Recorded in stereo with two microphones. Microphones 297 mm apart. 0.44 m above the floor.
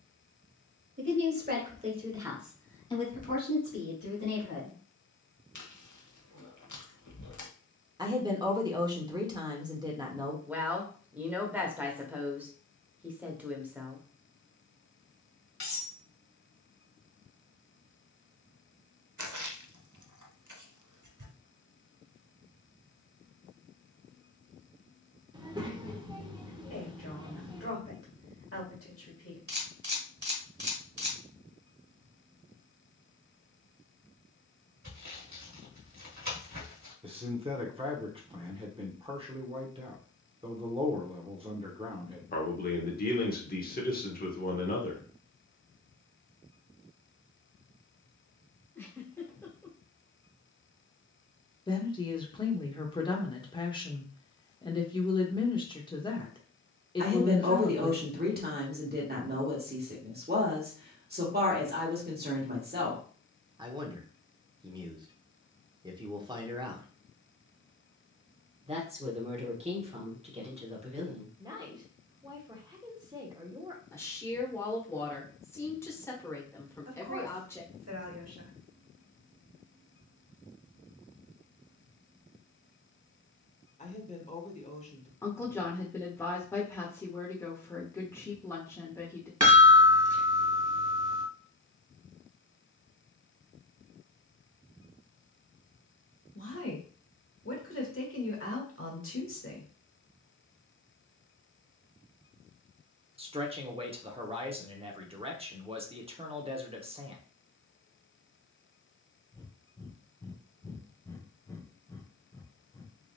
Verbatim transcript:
The good news spread quickly through the house, and with proportionate speed through the neighborhood. I had been over the ocean three times and did not know. Well, you know best, I suppose, he said to himself. Hey, John, drop it, Alpatich repeated. The synthetic fabrics plant had been partially wiped out, though the lower levels underground had... Probably in the dealings of these citizens with one another. Vanity is plainly her predominant passion, and if you will administer to that, it I had been over the ocean three times and did not know what seasickness was, so far as I was concerned myself. I wonder, he mused, if he will find her out. That's where the murderer came from to get into the pavilion. Night? Why, for heaven's sake, are your... A sheer wall of water seemed to separate them from of every course, object, said Alyosha. I had been over the ocean. Uncle John had been advised by Patsy where to go for a good cheap luncheon, but he did... Why? What could have taken you out on Tuesday? Stretching away to the horizon in every direction was the eternal desert of sand.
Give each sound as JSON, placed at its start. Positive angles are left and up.
{"t": 1.0, "sound": "a woman speaking", "side_deg": -40, "distance_m": 1.5}
{"t": 5.5, "sound": "chewing", "side_deg": 75, "distance_m": 0.9}
{"t": 8.0, "sound": "a woman speaking", "side_deg": -15, "distance_m": 0.9}
{"t": 10.5, "sound": "a woman speaking", "side_deg": -5, "distance_m": 1.0}
{"t": 15.6, "sound": "cutlery clinking", "side_deg": 65, "distance_m": 1.7}
{"t": 19.2, "sound": "a splash", "side_deg": -80, "distance_m": 0.6}
{"t": 25.3, "sound": "a child speaking", "side_deg": -15, "distance_m": 0.7}
{"t": 26.7, "sound": "a woman speaking", "side_deg": 50, "distance_m": 2.0}
{"t": 29.5, "sound": "a camera shutter", "side_deg": -35, "distance_m": 1.6}
{"t": 34.8, "sound": "sawing", "side_deg": -65, "distance_m": 1.3}
{"t": 37.0, "sound": "a man speaking", "side_deg": -20, "distance_m": 0.7}
{"t": 42.3, "sound": "a man speaking", "side_deg": 30, "distance_m": 1.0}
{"t": 48.8, "sound": "a giggle", "side_deg": 10, "distance_m": 1.0}
{"t": 51.7, "sound": "a woman speaking", "side_deg": 15, "distance_m": 0.8}
{"t": 57.0, "sound": "a woman speaking", "side_deg": -30, "distance_m": 1.5}
{"t": 63.6, "sound": "a man speaking", "side_deg": -15, "distance_m": 0.7}
{"t": 68.7, "sound": "a woman speaking", "side_deg": -20, "distance_m": 1.0}
{"t": 71.4, "sound": "a woman speaking", "side_deg": -15, "distance_m": 1.1}
{"t": 73.9, "sound": "a woman speaking", "side_deg": 10, "distance_m": 1.3}
{"t": 76.8, "sound": "a woman speaking", "side_deg": -55, "distance_m": 1.5}
{"t": 83.8, "sound": "a woman speaking", "side_deg": 25, "distance_m": 1.0}
{"t": 85.2, "sound": "a woman speaking", "side_deg": 10, "distance_m": 0.8}
{"t": 89.4, "sound": "a chime", "side_deg": -70, "distance_m": 1.5}
{"t": 96.3, "sound": "a woman speaking", "side_deg": 45, "distance_m": 1.3}
{"t": 103.2, "sound": "a man speaking", "side_deg": -20, "distance_m": 0.7}
{"t": 109.3, "sound": "breathing", "side_deg": 10, "distance_m": 0.6}